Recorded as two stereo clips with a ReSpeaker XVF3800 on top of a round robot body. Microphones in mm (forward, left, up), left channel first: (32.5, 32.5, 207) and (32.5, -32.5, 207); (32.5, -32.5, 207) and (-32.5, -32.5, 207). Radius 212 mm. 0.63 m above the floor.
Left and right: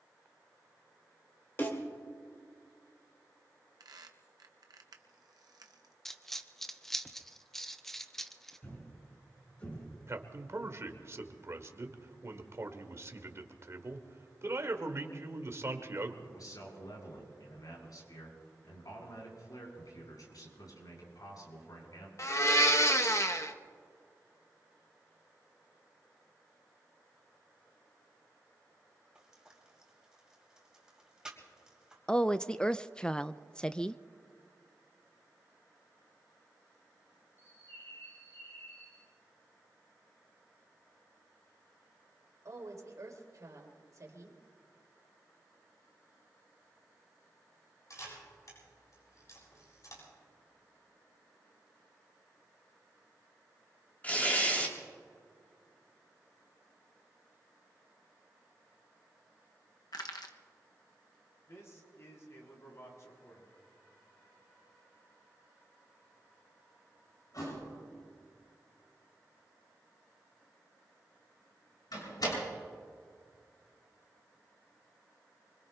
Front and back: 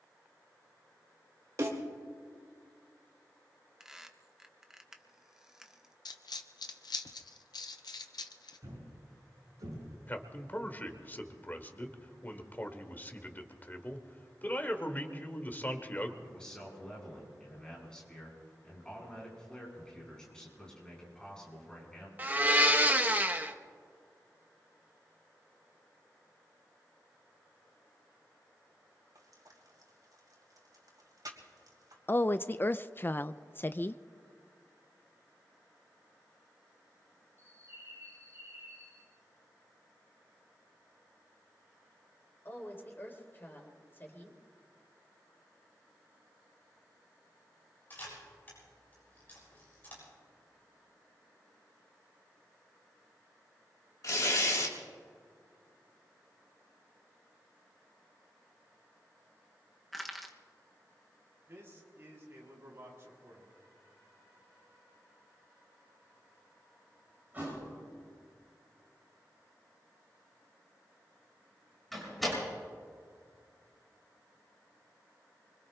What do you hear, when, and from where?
1.6 s a snare drum: 145° left, 2.5 m
3.8 s a squeak: 100° right, 0.9 m
6.0 s a dropped coin: 5° left, 0.6 m
8.6 s a thud: 160° left, 7 m
10.1 s a man speaking: 55° right, 1.9 m
16.2 s a man speaking: 80° left, 6 m
22.2 s a blender: 120° left, 1.1 m
29.1 s frying: 170° right, 3.5 m
32.1 s a woman speaking: 25° left, 0.6 m
37.4 s a bird: 135° left, 6 m
42.5 s a woman speaking: 55° right, 3.5 m
47.9 s a camera shutter: 60° left, 8 m
54.0 s tearing paper: 30° left, 3 m
59.9 s crushing: 90° left, 1.1 m
61.5 s a man speaking: 130° left, 4.5 m
67.3 s a thud: 120° left, 8 m
71.9 s a door slam: 90° left, 6 m